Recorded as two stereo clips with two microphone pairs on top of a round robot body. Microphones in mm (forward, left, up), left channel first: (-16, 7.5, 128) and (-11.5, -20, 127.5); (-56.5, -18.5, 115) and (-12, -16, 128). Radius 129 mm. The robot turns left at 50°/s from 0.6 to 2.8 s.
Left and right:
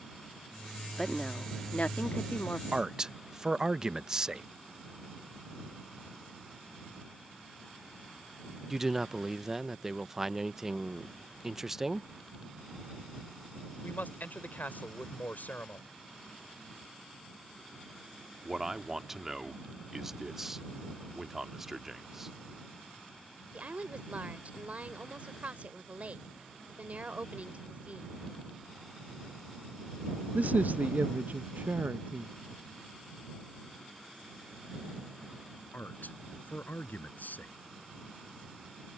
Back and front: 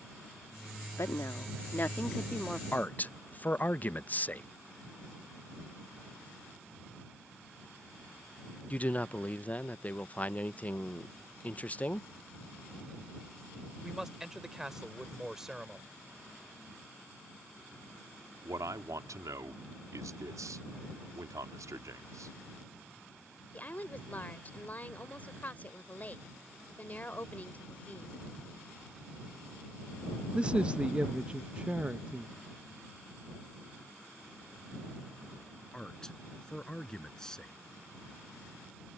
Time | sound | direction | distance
1.0 | a woman speaking | straight behind | ?
2.7 | a man speaking | 140° right | ?
8.7 | a man speaking | 150° right | ?
13.8 | a man speaking | 85° left | ?
18.4 | a man speaking | 5° right | ?
23.5 | a woman speaking | 120° right | ?
30.3 | a man speaking | 70° right | ?
35.7 | a man speaking | 105° left | ?